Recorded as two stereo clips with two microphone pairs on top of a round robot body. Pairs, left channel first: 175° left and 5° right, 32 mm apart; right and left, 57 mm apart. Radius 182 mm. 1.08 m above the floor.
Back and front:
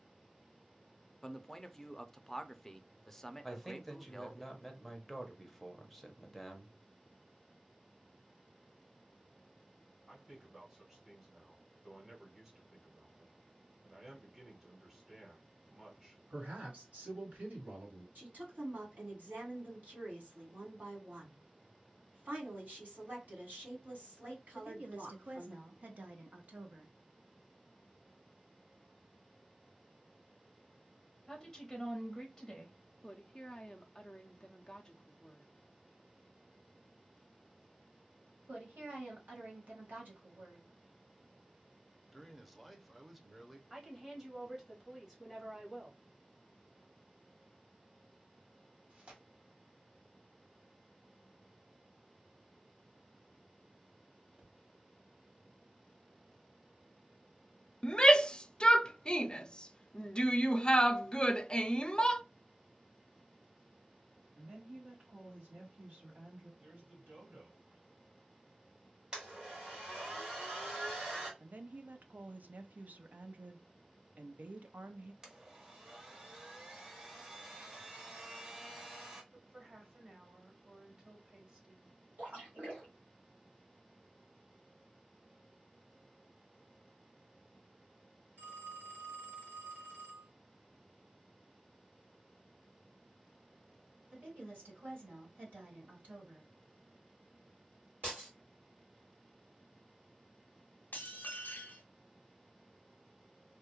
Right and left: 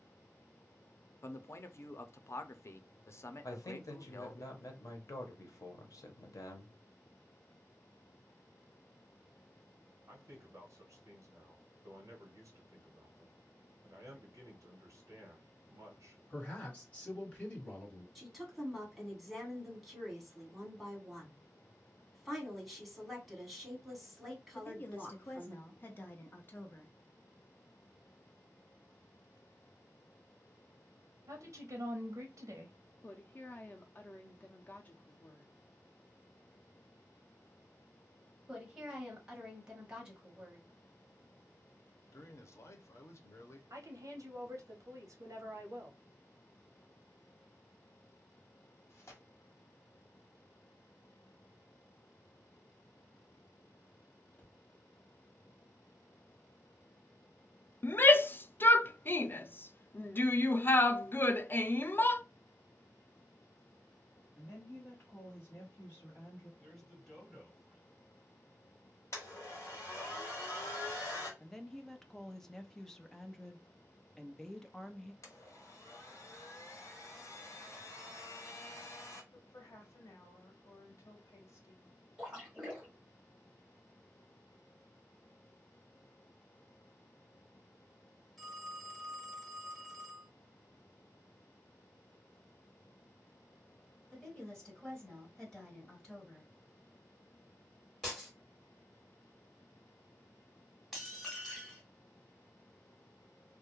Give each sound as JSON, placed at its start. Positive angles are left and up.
{"t": 1.2, "sound": "a man speaking", "azimuth_deg": -115, "distance_m": 0.7}
{"t": 3.4, "sound": "a man speaking", "azimuth_deg": -100, "distance_m": 0.8}
{"t": 10.1, "sound": "a man speaking", "azimuth_deg": 70, "distance_m": 0.9}
{"t": 16.3, "sound": "a man speaking", "azimuth_deg": -25, "distance_m": 1.5}
{"t": 18.1, "sound": "a woman speaking", "azimuth_deg": 0, "distance_m": 1.6}
{"t": 24.6, "sound": "a woman speaking", "azimuth_deg": -35, "distance_m": 0.7}
{"t": 31.3, "sound": "a woman speaking", "azimuth_deg": 90, "distance_m": 0.6}
{"t": 33.0, "sound": "a woman speaking", "azimuth_deg": -140, "distance_m": 0.5}
{"t": 38.5, "sound": "a woman speaking", "azimuth_deg": 15, "distance_m": 1.1}
{"t": 42.1, "sound": "a man speaking", "azimuth_deg": -100, "distance_m": 0.8}
{"t": 43.7, "sound": "a woman speaking", "azimuth_deg": 75, "distance_m": 0.8}
{"t": 48.9, "sound": "tearing paper", "azimuth_deg": -55, "distance_m": 1.0}
{"t": 54.3, "sound": "a cupboard door", "azimuth_deg": -40, "distance_m": 0.9}
{"t": 57.8, "sound": "a shout", "azimuth_deg": -140, "distance_m": 0.5}
{"t": 64.3, "sound": "a woman speaking", "azimuth_deg": -35, "distance_m": 1.2}
{"t": 66.6, "sound": "a man speaking", "azimuth_deg": -10, "distance_m": 1.7}
{"t": 69.1, "sound": "a blender", "azimuth_deg": -55, "distance_m": 1.4}
{"t": 71.4, "sound": "a woman speaking", "azimuth_deg": -10, "distance_m": 0.6}
{"t": 75.2, "sound": "a blender", "azimuth_deg": -75, "distance_m": 1.0}
{"t": 79.3, "sound": "a woman speaking", "azimuth_deg": -65, "distance_m": 1.3}
{"t": 82.2, "sound": "a splash", "azimuth_deg": 10, "distance_m": 1.0}
{"t": 88.4, "sound": "a phone ringing", "azimuth_deg": 0, "distance_m": 1.2}
{"t": 94.1, "sound": "a woman speaking", "azimuth_deg": -15, "distance_m": 1.6}
{"t": 98.0, "sound": "breaking glass", "azimuth_deg": -10, "distance_m": 1.4}
{"t": 100.9, "sound": "dishes clattering", "azimuth_deg": 180, "distance_m": 0.6}